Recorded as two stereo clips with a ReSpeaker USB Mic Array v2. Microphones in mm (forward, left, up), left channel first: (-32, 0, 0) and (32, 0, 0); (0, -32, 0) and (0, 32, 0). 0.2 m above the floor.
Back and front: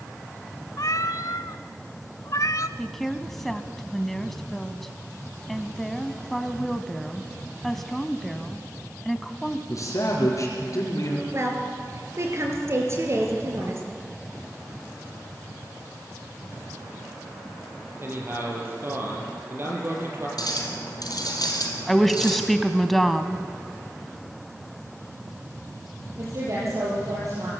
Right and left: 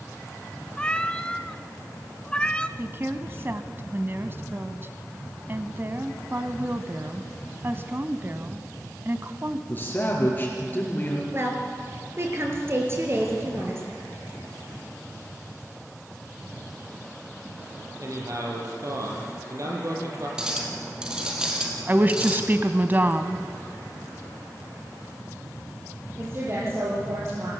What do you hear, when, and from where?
0.8 s a cat meowing: 165° right, 0.7 m
2.8 s a woman speaking: 95° left, 1.1 m
9.7 s a man speaking: 150° right, 4 m
11.3 s a woman speaking: 45° left, 4 m
18.0 s a man speaking: 55° left, 6 m
20.4 s a clink: 165° left, 3 m
21.9 s a woman speaking: 95° left, 1.1 m
26.2 s a woman speaking: 40° left, 5 m